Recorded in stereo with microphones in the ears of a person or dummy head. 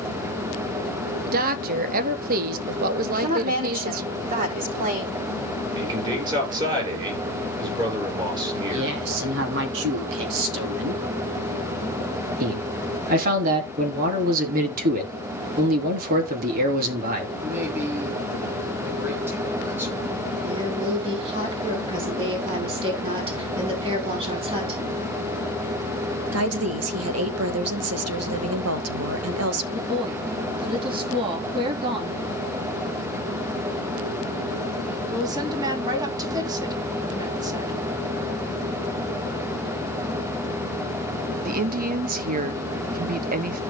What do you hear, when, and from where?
1.3 s a woman speaking: 50° right (ahead or behind), 1.1 m
3.0 s a woman speaking: 45° right (ahead or behind), 3.5 m
5.7 s a man speaking: 25° right (ahead or behind), 6.5 m
8.7 s a woman speaking: 75° right (ahead or behind), 3.5 m
12.4 s a man speaking: 55° right (ahead or behind), 3 m
17.4 s a man speaking: 15° right (ahead or behind), 8.5 m
20.4 s a woman speaking: 30° right (ahead or behind), 4.5 m
26.3 s a woman speaking: 80° right, 1.5 m
29.7 s a woman speaking: 30° right (ahead or behind), 3 m
35.1 s a woman speaking: 20° right (ahead or behind), 2.5 m
41.5 s a woman speaking: 45° right (ahead or behind), 0.6 m